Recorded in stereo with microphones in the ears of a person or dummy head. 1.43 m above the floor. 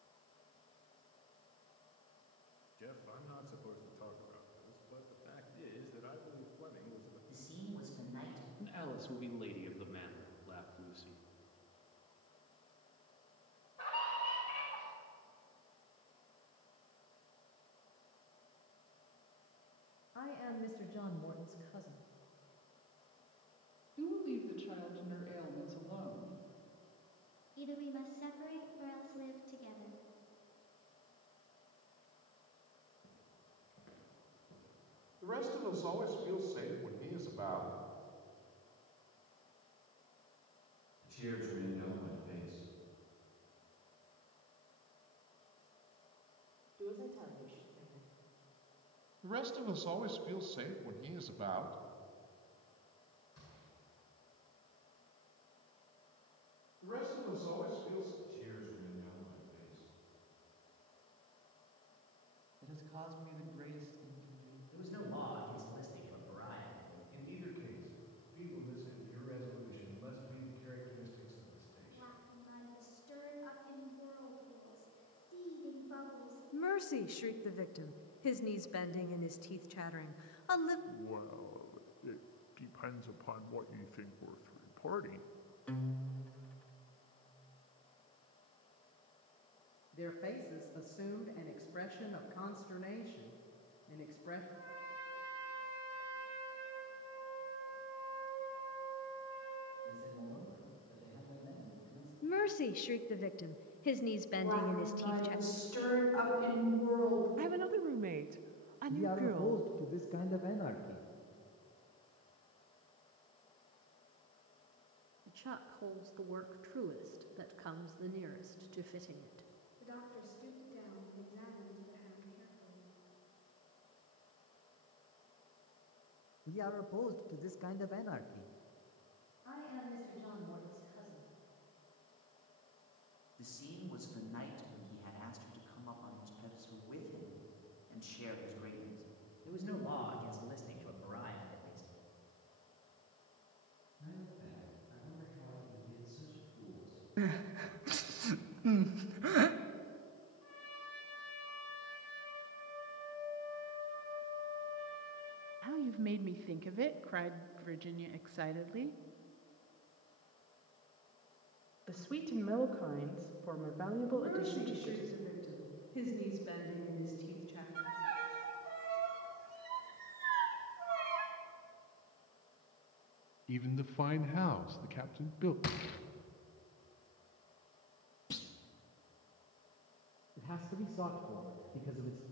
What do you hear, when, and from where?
2.8 s a man speaking: 45° left (ahead or behind), 1.7 m
7.3 s a man speaking: 60° left (ahead or behind), 5 m
8.6 s a man speaking: 30° left (ahead or behind), 1.9 m
13.8 s a scream: 35° left (ahead or behind), 4.5 m
20.1 s a woman speaking: 55° left (ahead or behind), 0.8 m
24.0 s a woman speaking: 30° left (ahead or behind), 3 m
27.6 s a woman speaking: 45° left (ahead or behind), 3 m
33.0 s footsteps: 60° left (ahead or behind), 5 m; by 35.1 s 65° left (ahead or behind), 6 m
35.2 s a man speaking: 15° right (ahead or behind), 3 m
41.0 s a man speaking: 40° left (ahead or behind), 5 m
46.8 s a woman speaking: 10° right (ahead or behind), 3 m
49.2 s a man speaking: 30° right (ahead or behind), 1.3 m
53.4 s a gunshot: 80° left, 7 m
56.8 s a man speaking: 75° left (ahead or behind), 4.5 m
58.2 s a man speaking: 35° left (ahead or behind), 7 m
62.6 s a man speaking: 15° right (ahead or behind), 1.7 m
64.7 s a man speaking: 90° left, 5.5 m
67.1 s a man speaking: 15° left (ahead or behind), 5 m
71.9 s a woman speaking: 75° left (ahead or behind), 4 m
76.5 s a woman speaking: 75° left (ahead or behind), 0.7 m
80.9 s a man speaking: 60° left (ahead or behind), 0.6 m
85.7 s a guitar: 5° left (ahead or behind), 0.7 m
89.9 s a woman speaking: 40° left (ahead or behind), 1.2 m
94.5 s a trumpet: 60° left (ahead or behind), 7 m
99.8 s a man speaking: 15° left (ahead or behind), 3.5 m
102.2 s a woman speaking: 45° left (ahead or behind), 0.7 m
104.4 s a woman speaking: 90° left, 5.5 m
107.4 s a woman speaking: 40° right (ahead or behind), 0.6 m
108.9 s a man speaking: 35° left (ahead or behind), 0.8 m
115.3 s a woman speaking: 60° right (ahead or behind), 0.7 m
119.8 s a woman speaking: 50° left (ahead or behind), 3.5 m
126.5 s a man speaking: 75° left (ahead or behind), 0.5 m
129.4 s a woman speaking: 80° left, 3 m
133.4 s a man speaking: 65° left (ahead or behind), 2.5 m
139.4 s a man speaking: 40° left (ahead or behind), 3 m
144.0 s a man speaking: 80° left, 7 m
147.2 s crying: 75° right (ahead or behind), 0.6 m
150.4 s a trumpet: 35° left (ahead or behind), 5.5 m
155.6 s a woman speaking: 55° right (ahead or behind), 0.5 m
161.9 s a woman speaking: centre (ahead or behind), 1.5 m
164.1 s a woman speaking: 25° left (ahead or behind), 3.5 m
167.8 s a violin: 45° right (ahead or behind), 1.5 m
173.5 s a man speaking: 40° left (ahead or behind), 0.5 m
175.6 s a gunshot: 50° left (ahead or behind), 0.6 m
178.3 s a clunk: 20° left (ahead or behind), 0.7 m
180.4 s a man speaking: 35° left (ahead or behind), 1.3 m